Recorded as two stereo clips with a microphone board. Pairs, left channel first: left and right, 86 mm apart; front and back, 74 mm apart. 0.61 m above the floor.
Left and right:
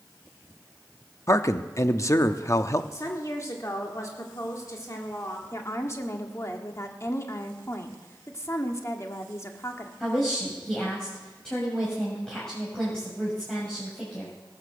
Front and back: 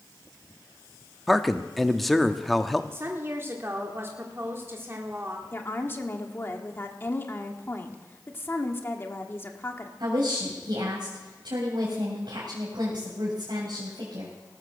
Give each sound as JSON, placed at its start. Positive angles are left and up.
{"t": 1.3, "sound": "a man speaking", "azimuth_deg": 90, "distance_m": 0.7}
{"t": 2.9, "sound": "a woman speaking", "azimuth_deg": 135, "distance_m": 1.5}
{"t": 5.5, "sound": "a woman speaking", "azimuth_deg": 50, "distance_m": 1.4}
{"t": 10.0, "sound": "a woman speaking", "azimuth_deg": 170, "distance_m": 3.5}